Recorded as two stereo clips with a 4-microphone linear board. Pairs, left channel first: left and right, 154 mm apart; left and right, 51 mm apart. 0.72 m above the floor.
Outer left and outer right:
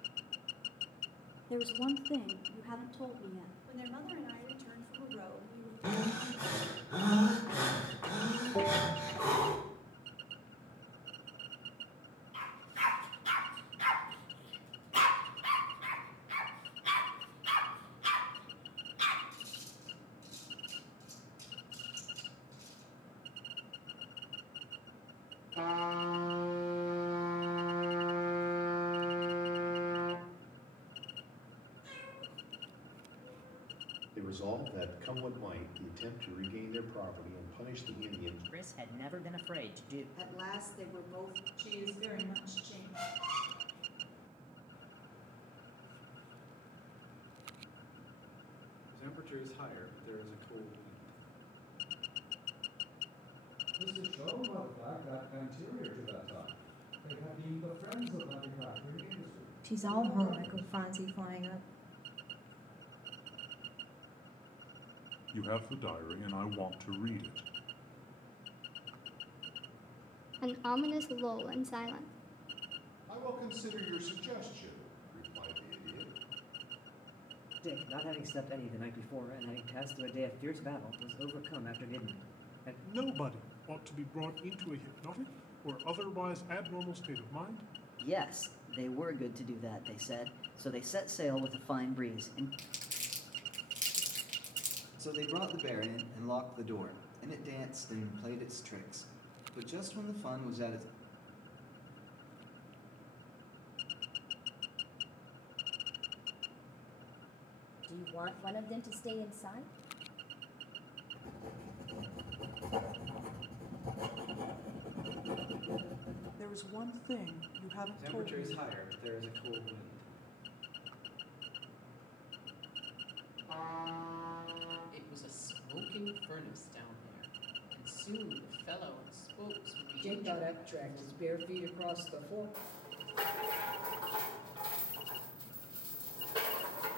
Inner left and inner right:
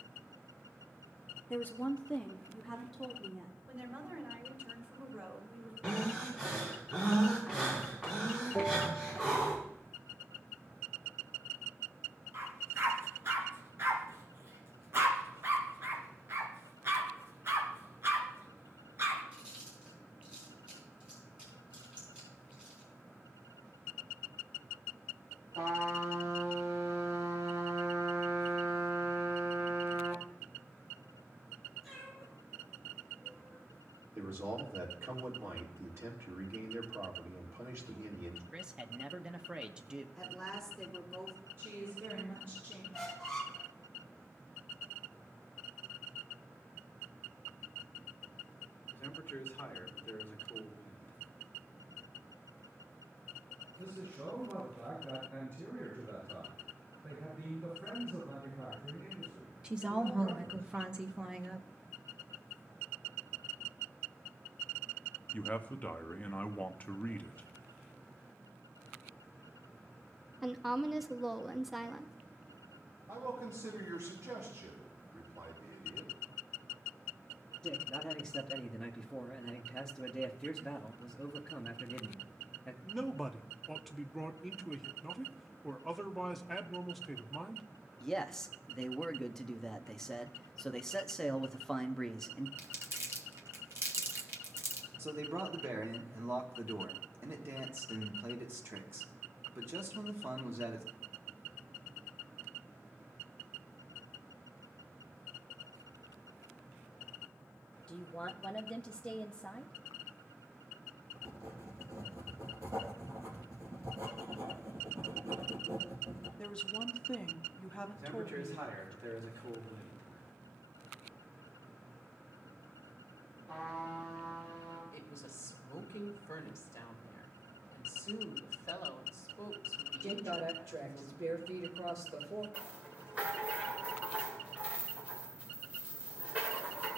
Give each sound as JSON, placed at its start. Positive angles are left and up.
{"t": 1.5, "sound": "a woman speaking", "side_deg": 40, "distance_m": 0.6}
{"t": 3.7, "sound": "a woman speaking", "side_deg": -35, "distance_m": 2.0}
{"t": 5.8, "sound": "breathing", "side_deg": -15, "distance_m": 4.5}
{"t": 8.6, "sound": "a bell", "side_deg": 10, "distance_m": 1.5}
{"t": 12.3, "sound": "a dog barking", "side_deg": -50, "distance_m": 2.5}
{"t": 19.3, "sound": "chewing", "side_deg": -25, "distance_m": 5.0}
{"t": 25.6, "sound": "a trumpet", "side_deg": -80, "distance_m": 2.5}
{"t": 31.8, "sound": "a cat meowing", "side_deg": -10, "distance_m": 6.0}
{"t": 34.1, "sound": "a man speaking", "side_deg": -60, "distance_m": 2.5}
{"t": 38.5, "sound": "a man speaking", "side_deg": -15, "distance_m": 0.8}
{"t": 40.1, "sound": "a woman speaking", "side_deg": 0, "distance_m": 4.0}
{"t": 41.6, "sound": "a woman speaking", "side_deg": -45, "distance_m": 6.5}
{"t": 42.9, "sound": "a squeak", "side_deg": 5, "distance_m": 1.5}
{"t": 48.9, "sound": "a man speaking", "side_deg": 50, "distance_m": 1.3}
{"t": 53.8, "sound": "a man speaking", "side_deg": -50, "distance_m": 6.0}
{"t": 59.6, "sound": "a woman speaking", "side_deg": -20, "distance_m": 0.9}
{"t": 65.3, "sound": "a man speaking", "side_deg": 30, "distance_m": 0.7}
{"t": 70.4, "sound": "a woman speaking", "side_deg": -5, "distance_m": 0.6}
{"t": 73.1, "sound": "a man speaking", "side_deg": -80, "distance_m": 3.0}
{"t": 77.6, "sound": "a man speaking", "side_deg": 10, "distance_m": 0.8}
{"t": 82.8, "sound": "a man speaking", "side_deg": 0, "distance_m": 0.9}
{"t": 88.0, "sound": "a man speaking", "side_deg": 10, "distance_m": 0.7}
{"t": 92.6, "sound": "crumpling", "side_deg": -55, "distance_m": 1.1}
{"t": 95.0, "sound": "a man speaking", "side_deg": -50, "distance_m": 1.3}
{"t": 107.9, "sound": "a woman speaking", "side_deg": 15, "distance_m": 0.5}
{"t": 111.2, "sound": "writing", "side_deg": -75, "distance_m": 3.0}
{"t": 116.4, "sound": "a woman speaking", "side_deg": 20, "distance_m": 0.7}
{"t": 117.9, "sound": "a man speaking", "side_deg": -80, "distance_m": 3.5}
{"t": 123.5, "sound": "a trumpet", "side_deg": -25, "distance_m": 6.0}
{"t": 124.9, "sound": "a woman speaking", "side_deg": 65, "distance_m": 1.5}
{"t": 130.0, "sound": "a woman speaking", "side_deg": -75, "distance_m": 2.5}
{"t": 132.5, "sound": "a rattle", "side_deg": -30, "distance_m": 2.5}